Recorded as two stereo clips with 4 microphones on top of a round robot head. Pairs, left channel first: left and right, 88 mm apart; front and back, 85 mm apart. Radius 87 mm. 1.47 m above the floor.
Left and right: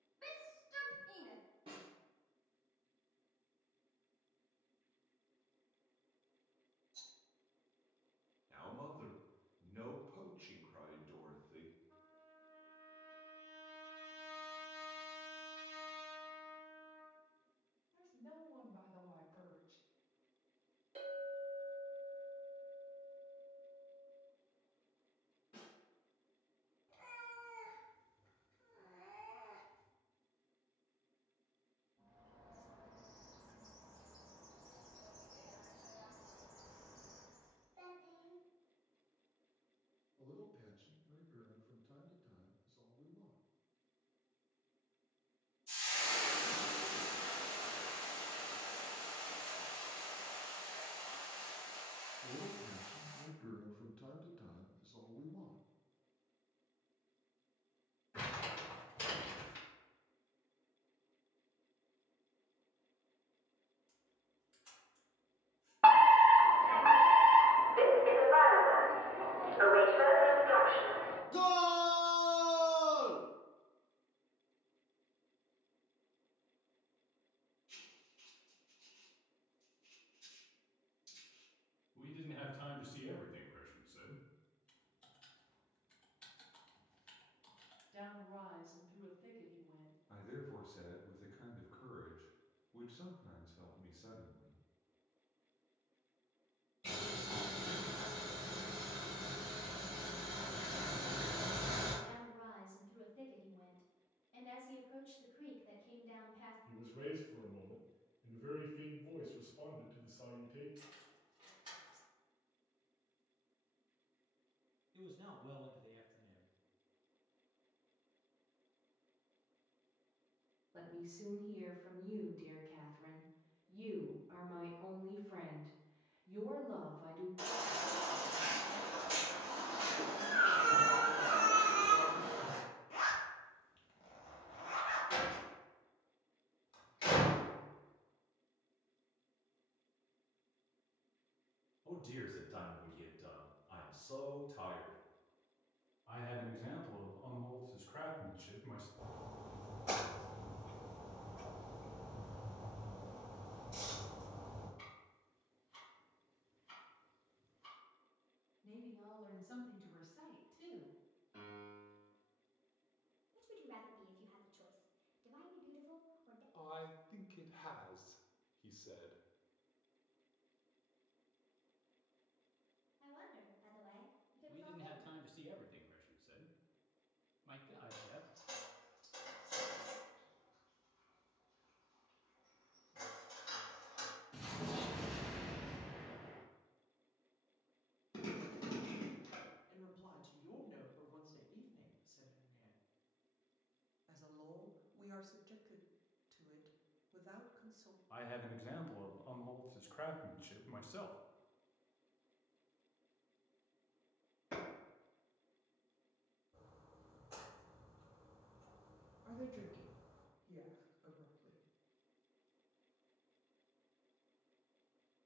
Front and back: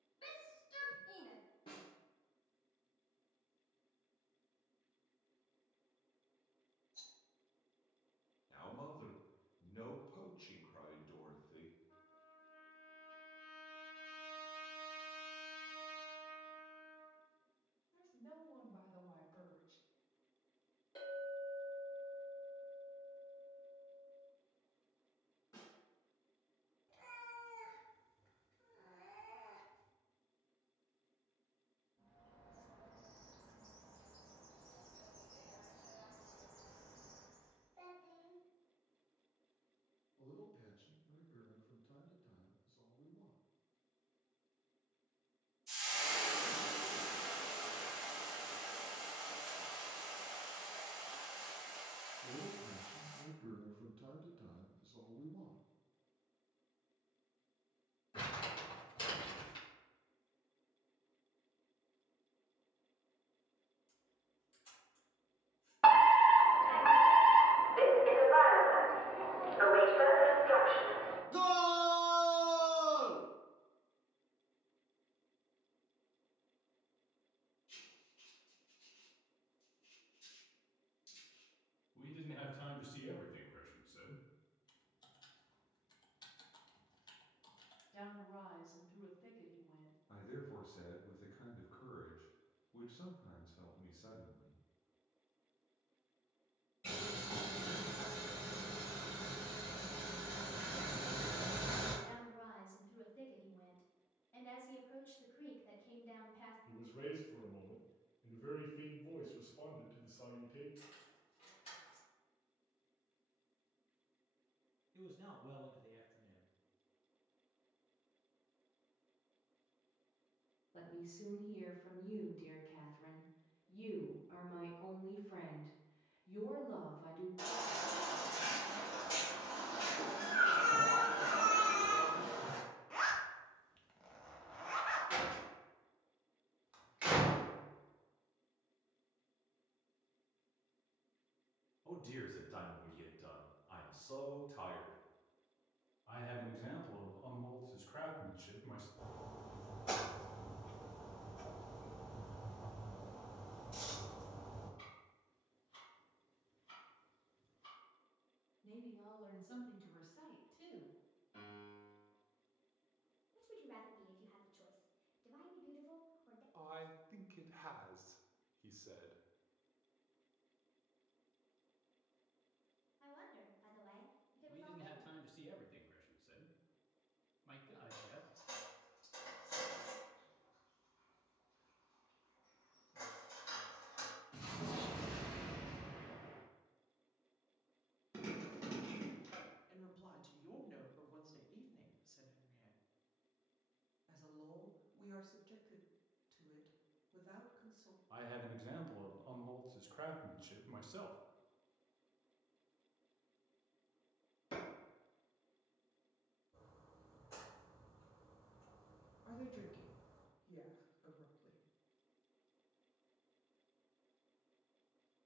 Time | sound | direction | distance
0.2 | a shout | 5° left | 0.7 m
1.7 | a snare drum | 45° right | 0.7 m
6.9 | a rattle | 115° right | 0.8 m
8.5 | a man speaking | 25° right | 0.7 m
11.9 | a trumpet | 20° left | 1.5 m
17.9 | a woman speaking | 35° left | 1.5 m
20.9 | a clink | 60° right | 0.7 m
25.5 | a snare drum | 45° left | 1.8 m
26.9 | a cat meowing | 125° left | 1.2 m
32.0 | a bird | 30° left | 1.5 m
37.8 | a child speaking | 110° right | 1.0 m
40.2 | a man speaking | 5° left | 1.1 m
45.7 | frying | 95° left | 1.6 m
52.2 | a man speaking | 170° left | 0.5 m
58.1 | crumpling | 20° left | 1.5 m
63.9 | a camera shutter | 10° right | 1.3 m
65.8 | a fire alarm | 100° right | 0.7 m
71.3 | a shout | 110° left | 1.1 m
77.7 | writing | 5° right | 1.5 m
82.0 | a man speaking | 50° left | 0.8 m
84.7 | typing on a keyboard | 15° left | 0.5 m
87.9 | a woman speaking | 65° right | 0.8 m
90.1 | a man speaking | 25° left | 0.6 m
96.8 | boiling | 35° left | 1.3 m
102.0 | a woman speaking | 65° left | 1.3 m
106.7 | a man speaking | 40° left | 1.6 m
110.8 | keys jangling | 35° right | 0.7 m
114.9 | a man speaking | 115° right | 0.9 m
120.7 | a woman speaking | 25° right | 0.9 m
127.4 | a baby crying | 55° right | 0.8 m
132.9 | a zipper | 80° left | 0.6 m
135.1 | a door slam | 110° left | 0.6 m
141.8 | a man speaking | 70° left | 1.3 m
146.1 | a man speaking | 45° left | 1.5 m
149.0 | a splash | 25° right | 1.5 m
154.8 | ticking | 5° left | 1.7 m
158.6 | a woman speaking | 15° left | 1.4 m
161.3 | a piano | 25° right | 1.5 m
163.3 | a woman speaking | 90° right | 0.6 m
166.5 | a man speaking | 115° left | 0.5 m
173.0 | a woman speaking | 40° left | 1.3 m
174.5 | a man speaking | 90° right | 0.7 m
177.9 | a dropped coin | 40° left | 1.0 m
184.3 | an explosion | 25° left | 1.5 m
188.1 | chewing | 125° left | 1.0 m
189.7 | a woman speaking | 80° left | 0.9 m
194.1 | a woman speaking | 140° right | 0.6 m
198.1 | a man speaking | 155° left | 0.6 m
204.5 | a clap | 15° left | 1.0 m
206.5 | a splash | 45° right | 1.1 m
209.2 | a woman speaking | 30° right | 1.0 m